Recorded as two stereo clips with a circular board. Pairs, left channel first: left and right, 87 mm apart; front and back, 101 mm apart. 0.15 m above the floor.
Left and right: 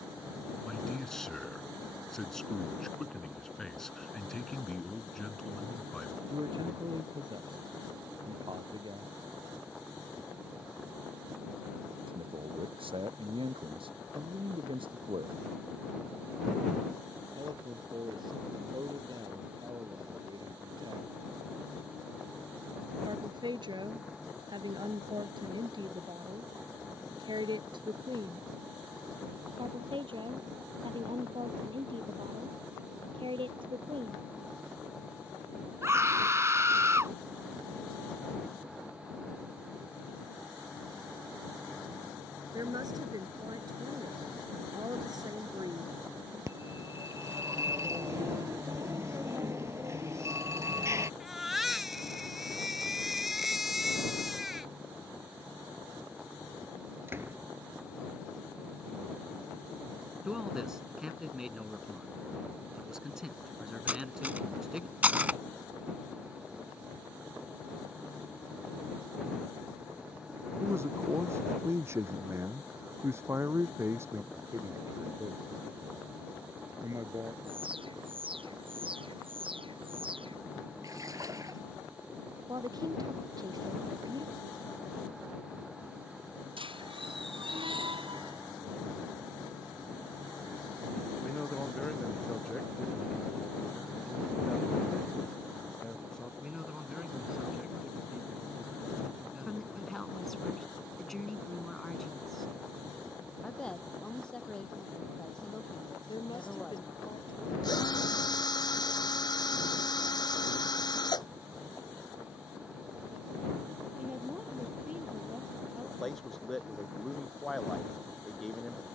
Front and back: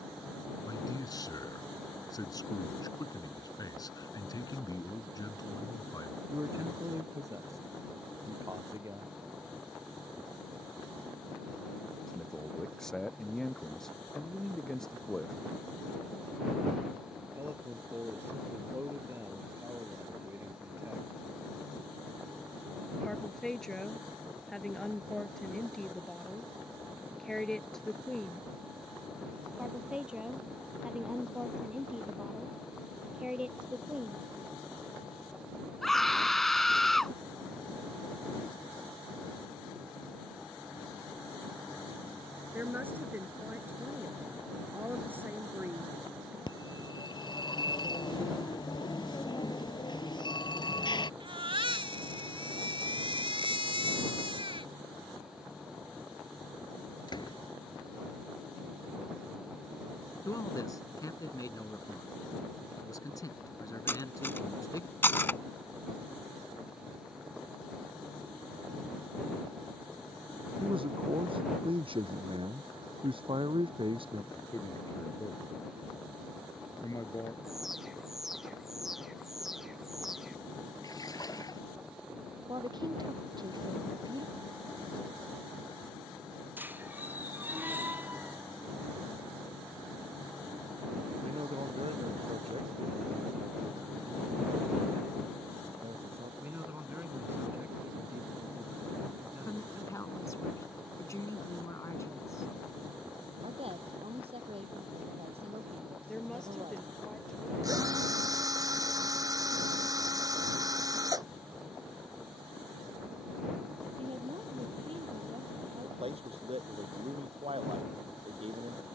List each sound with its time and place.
0.6 s a man speaking: 10° left
6.3 s a man speaking: 120° right
12.1 s a man speaking: 85° right
17.4 s a man speaking: 115° right
23.0 s a woman speaking: 85° right
29.6 s a woman speaking: 100° right
35.8 s a scream: 85° right
42.5 s a woman speaking: 115° right
46.5 s a phone ringing: 35° right
51.2 s a baby crying: 175° right
57.1 s a door slam: 30° right
60.2 s a man speaking: 10° right
63.9 s cutlery clinking: 35° right
70.6 s a man speaking: 150° right
74.3 s a man speaking: 45° right
77.4 s an alarm: 90° right
80.8 s a splash: 45° right
82.5 s a woman speaking: 135° right
86.6 s a squeak: 105° right
91.2 s a man speaking: 170° left
96.4 s a man speaking: 155° right
99.5 s a woman speaking: 5° left
103.4 s a woman speaking: 170° left
106.1 s a woman speaking: 85° left
107.6 s a drill: 130° left
114.0 s a woman speaking: 165° right
115.8 s a man speaking: 175° left